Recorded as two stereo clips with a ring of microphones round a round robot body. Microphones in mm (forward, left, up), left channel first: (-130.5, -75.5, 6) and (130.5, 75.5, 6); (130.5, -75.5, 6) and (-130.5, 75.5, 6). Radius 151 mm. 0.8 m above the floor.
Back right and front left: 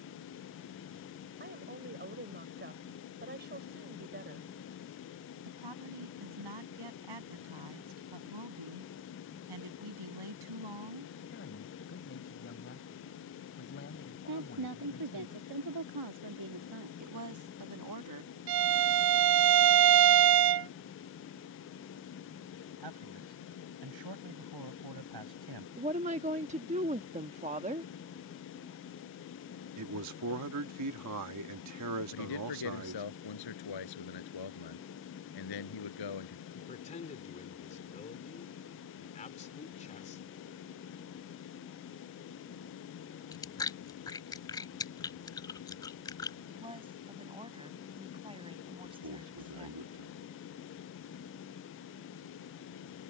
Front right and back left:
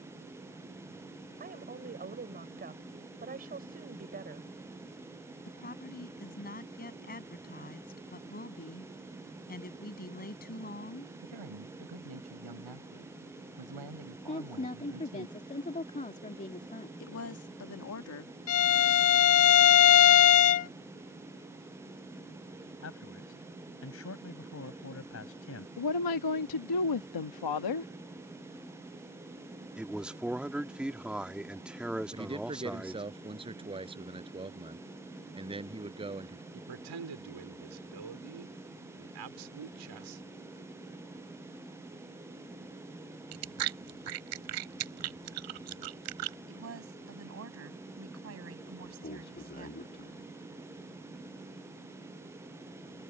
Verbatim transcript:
I am only a little knocked up, but I shall soon be better. The property is not yet advertised, but will be, and if we delay too long... Harry, the good-natured young nephew, was landed in Onward. Nothing prevents a sensible cause from being assigned. It was of an order. Afterwards, and shortly before a quarter past ten... What am I going to do with them, Father? It was four hundred feet high and terraced on all sides. He did forget himself once or twice within a twelve-month, and then he would go into... He pretended to invisibility and absolute chastity. It was of an order requiring a more serious step.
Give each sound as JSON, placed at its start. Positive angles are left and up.
{"t": 1.4, "sound": "a woman speaking", "azimuth_deg": 90}
{"t": 5.5, "sound": "a woman speaking", "azimuth_deg": 30}
{"t": 11.2, "sound": "a man speaking", "azimuth_deg": 155}
{"t": 14.3, "sound": "a woman speaking", "azimuth_deg": 35}
{"t": 17.0, "sound": "a woman speaking", "azimuth_deg": 5}
{"t": 18.5, "sound": "a violin", "azimuth_deg": 15}
{"t": 22.8, "sound": "a man speaking", "azimuth_deg": 15}
{"t": 25.8, "sound": "a woman speaking", "azimuth_deg": -35}
{"t": 29.8, "sound": "a man speaking", "azimuth_deg": 65}
{"t": 32.1, "sound": "a man speaking", "azimuth_deg": -135}
{"t": 36.5, "sound": "a man speaking", "azimuth_deg": 145}
{"t": 43.3, "sound": "chewing", "azimuth_deg": 130}
{"t": 46.5, "sound": "a woman speaking", "azimuth_deg": 105}
{"t": 48.8, "sound": "a man speaking", "azimuth_deg": 30}